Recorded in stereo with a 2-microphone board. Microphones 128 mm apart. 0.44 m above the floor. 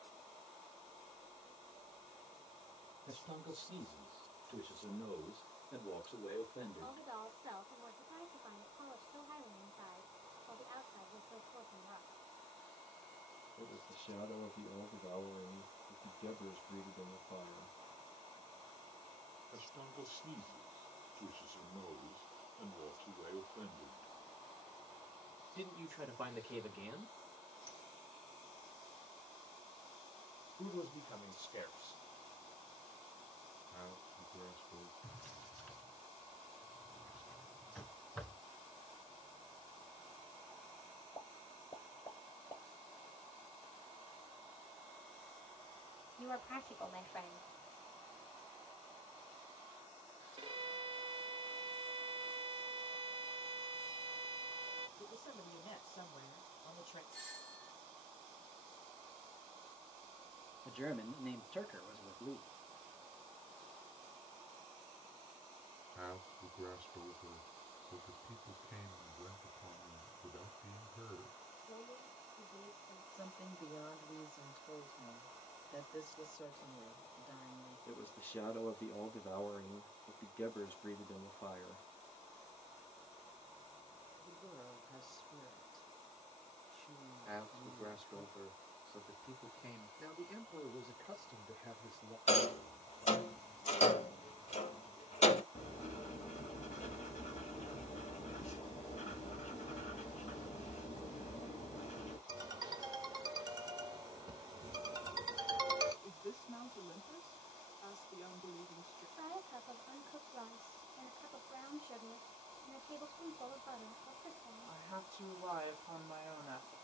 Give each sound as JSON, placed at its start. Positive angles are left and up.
{"t": 3.1, "sound": "a man speaking", "side_deg": -45, "distance_m": 1.8}
{"t": 6.8, "sound": "a woman speaking", "side_deg": -30, "distance_m": 0.8}
{"t": 13.6, "sound": "a man speaking", "side_deg": 50, "distance_m": 1.3}
{"t": 19.5, "sound": "a man speaking", "side_deg": -20, "distance_m": 1.1}
{"t": 25.6, "sound": "a man speaking", "side_deg": -15, "distance_m": 1.1}
{"t": 27.7, "sound": "a finger snap", "side_deg": -45, "distance_m": 1.5}
{"t": 30.6, "sound": "a man speaking", "side_deg": 35, "distance_m": 1.2}
{"t": 33.7, "sound": "a man speaking", "side_deg": 15, "distance_m": 1.3}
{"t": 35.0, "sound": "a drawer", "side_deg": 10, "distance_m": 1.0}
{"t": 41.2, "sound": "a pop", "side_deg": 20, "distance_m": 0.7}
{"t": 46.2, "sound": "a woman speaking", "side_deg": 15, "distance_m": 2.0}
{"t": 50.4, "sound": "a violin", "side_deg": -45, "distance_m": 0.5}
{"t": 55.0, "sound": "a man speaking", "side_deg": 50, "distance_m": 1.1}
{"t": 57.1, "sound": "a doorbell", "side_deg": 5, "distance_m": 1.7}
{"t": 60.6, "sound": "a man speaking", "side_deg": 0, "distance_m": 0.9}
{"t": 66.0, "sound": "a man speaking", "side_deg": -10, "distance_m": 0.9}
{"t": 71.7, "sound": "a woman speaking", "side_deg": 40, "distance_m": 1.8}
{"t": 73.1, "sound": "a woman speaking", "side_deg": 10, "distance_m": 1.6}
{"t": 77.9, "sound": "a man speaking", "side_deg": 15, "distance_m": 0.7}
{"t": 84.2, "sound": "a woman speaking", "side_deg": 0, "distance_m": 1.1}
{"t": 87.2, "sound": "a man speaking", "side_deg": -5, "distance_m": 1.2}
{"t": 90.0, "sound": "a man speaking", "side_deg": 0, "distance_m": 0.7}
{"t": 92.3, "sound": "a rattle", "side_deg": 60, "distance_m": 0.5}
{"t": 95.5, "sound": "writing", "side_deg": 70, "distance_m": 0.7}
{"t": 102.3, "sound": "a ringtone", "side_deg": -30, "distance_m": 0.5}
{"t": 106.0, "sound": "a woman speaking", "side_deg": 25, "distance_m": 1.2}
{"t": 109.2, "sound": "a woman speaking", "side_deg": -15, "distance_m": 1.4}
{"t": 114.7, "sound": "a woman speaking", "side_deg": -20, "distance_m": 1.2}